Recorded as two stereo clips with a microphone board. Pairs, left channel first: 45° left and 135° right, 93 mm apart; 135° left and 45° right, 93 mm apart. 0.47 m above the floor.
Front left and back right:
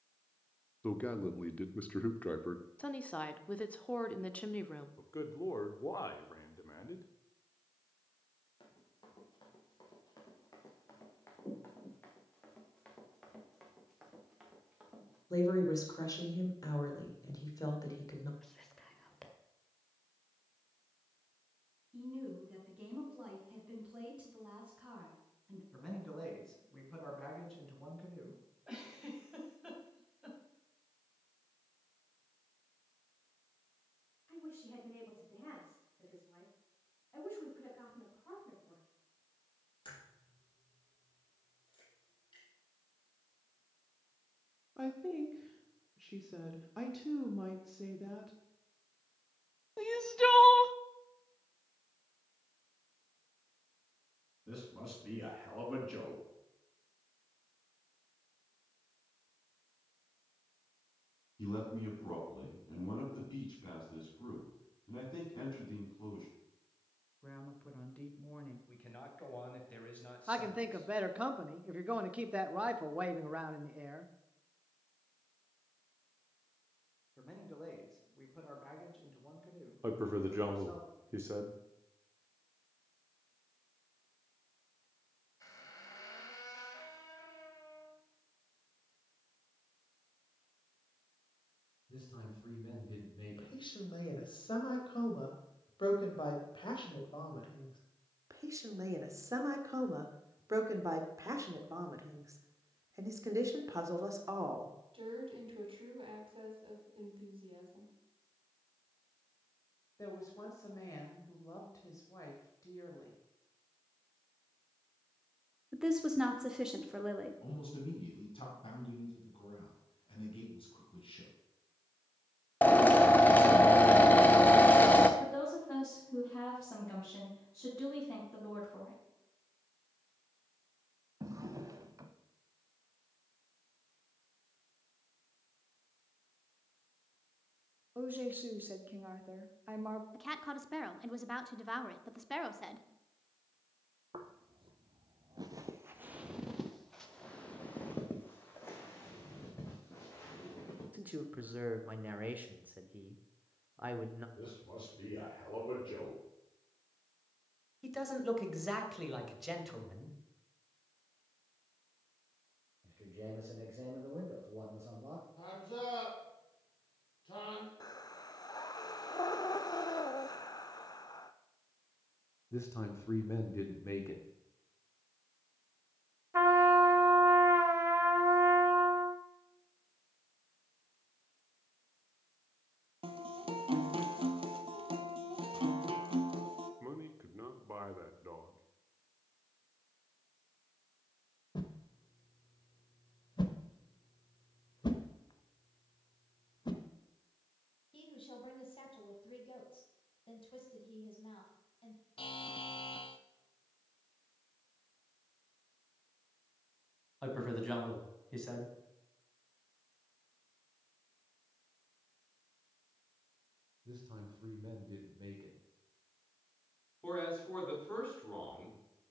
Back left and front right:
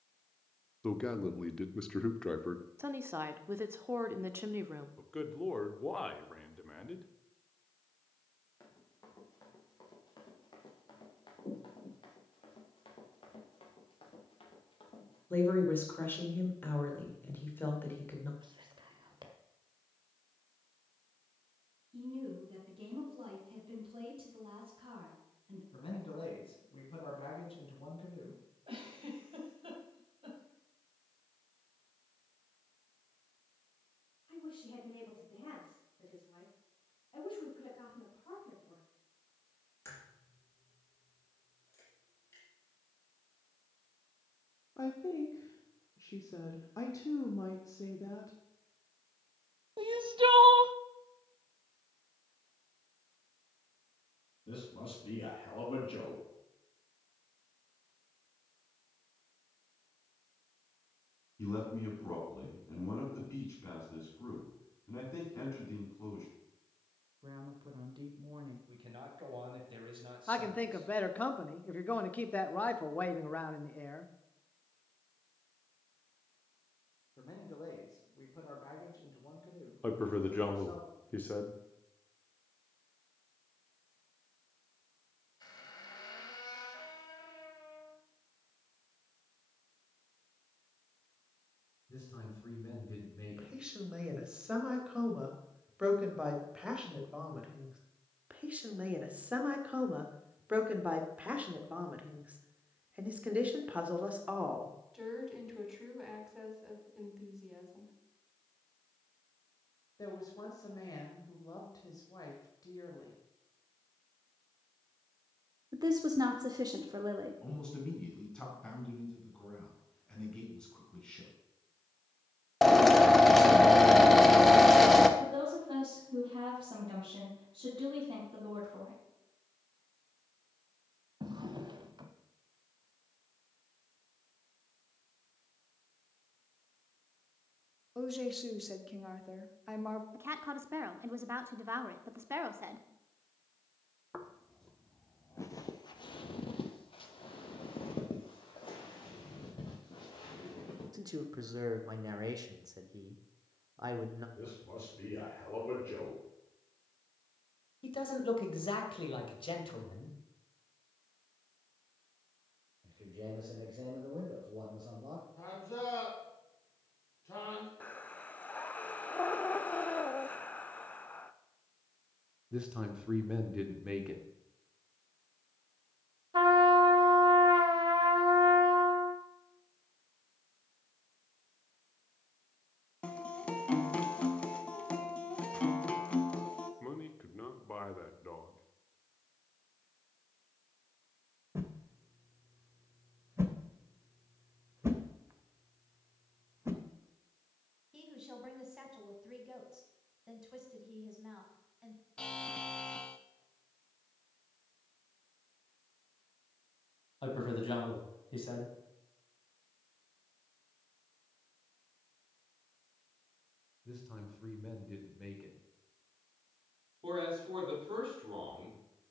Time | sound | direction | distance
0.8 | a man speaking | 70° left | 0.8 m
2.8 | a woman speaking | 15° right | 0.7 m
5.0 | a man speaking | 55° left | 1.0 m
8.6 | running footsteps | 75° left | 3.5 m
15.3 | a woman speaking | 75° left | 1.9 m
18.4 | whispering | 40° right | 1.7 m
21.9 | a woman speaking | 60° right | 3 m
25.7 | a man speaking | 130° left | 4 m
28.7 | a giggle | 55° right | 2.5 m
34.3 | a woman speaking | 110° left | 4 m
39.9 | a crack | 75° left | 5 m
44.8 | a woman speaking | 135° left | 1.2 m
49.8 | crying | 35° right | 0.5 m
54.5 | a man speaking | 130° left | 5 m
61.4 | a man speaking | 80° left | 6 m
67.2 | a woman speaking | 30° right | 1.5 m
68.7 | a man speaking | 30° right | 3 m
70.3 | a man speaking | 170° left | 0.7 m
77.2 | a man speaking | 130° left | 1.7 m
79.8 | a man speaking | 170° right | 0.9 m
85.4 | a squeak | 95° left | 1.8 m
91.9 | a man speaking | 75° left | 6 m
93.3 | a woman speaking | 35° left | 2.5 m
98.3 | a woman speaking | 110° right | 1.6 m
104.9 | a woman speaking | 130° right | 3 m
110.0 | a woman speaking | 90° left | 2 m
115.7 | a woman speaking | 55° right | 0.9 m
117.4 | a man speaking | 55° left | 4.5 m
122.6 | a drill | 50° left | 1.0 m
125.2 | a woman speaking | 20° right | 3.5 m
131.2 | a drawer | 85° right | 0.9 m
137.9 | a woman speaking | 130° right | 1.2 m
140.1 | a woman speaking | 40° right | 0.8 m
144.1 | footsteps | 130° right | 1.2 m
150.9 | a man speaking | 70° right | 0.9 m
154.4 | a man speaking | 75° left | 5.5 m
157.8 | a man speaking | 135° left | 2.0 m
162.8 | a man speaking | 80° right | 2 m
165.4 | a man speaking | 75° left | 4.5 m
167.8 | breathing | 65° left | 0.5 m
172.5 | a man speaking | 30° left | 1.0 m
176.3 | a trumpet | 75° right | 1.2 m
183.0 | a guitar | 150° right | 0.9 m
186.8 | a man speaking | 170° right | 1.0 m
191.6 | a whoosh | 15° left | 1.0 m
197.9 | a woman speaking | 35° left | 3 m
202.2 | a buzzer | 55° left | 0.8 m
207.2 | a man speaking | 125° left | 3 m
213.8 | a man speaking | 135° right | 1.9 m
217.0 | a man speaking | 25° right | 4.5 m